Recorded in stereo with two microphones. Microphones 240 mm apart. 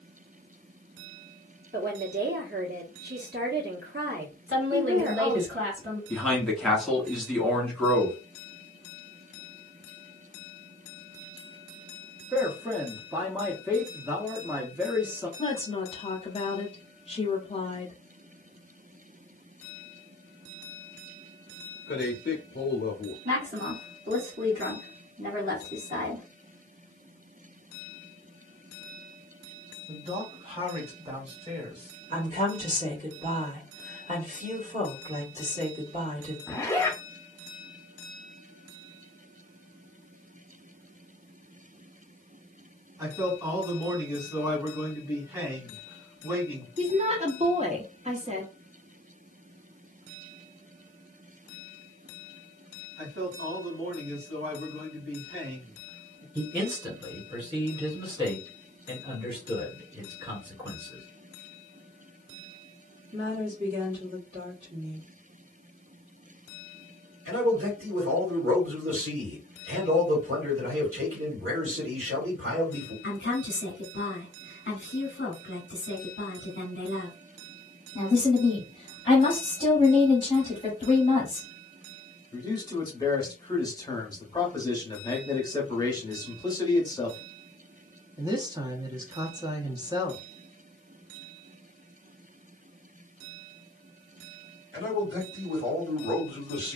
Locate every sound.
1.7 s a woman speaking: 45° right (ahead or behind), 1.3 m
4.5 s a woman speaking: 60° right (ahead or behind), 2 m
6.1 s a man speaking: centre (ahead or behind), 1.2 m
12.3 s a man speaking: 10° right (ahead or behind), 0.7 m
15.4 s a woman speaking: 25° left (ahead or behind), 0.6 m
21.9 s a man speaking: 40° left (ahead or behind), 0.7 m
23.2 s a woman speaking: 35° right (ahead or behind), 1.0 m
29.9 s a man speaking: 25° right (ahead or behind), 1.4 m
32.1 s a woman speaking: 30° right (ahead or behind), 1.5 m
36.5 s a zipper: 10° left (ahead or behind), 0.6 m
43.0 s a man speaking: 15° right (ahead or behind), 1.8 m
46.8 s a woman speaking: 30° right (ahead or behind), 0.7 m
53.0 s a man speaking: 65° right (ahead or behind), 1.6 m
56.4 s a man speaking: 20° right (ahead or behind), 1.6 m
63.1 s a woman speaking: 35° right (ahead or behind), 1.4 m
67.3 s a man speaking: 60° right (ahead or behind), 1.8 m
73.0 s a woman speaking: 50° left (ahead or behind), 1.0 m
78.0 s a woman speaking: 25° left (ahead or behind), 1.0 m
82.3 s a man speaking: 15° left (ahead or behind), 0.9 m
88.2 s a woman speaking: 15° right (ahead or behind), 0.7 m
94.7 s a man speaking: 55° right (ahead or behind), 1.9 m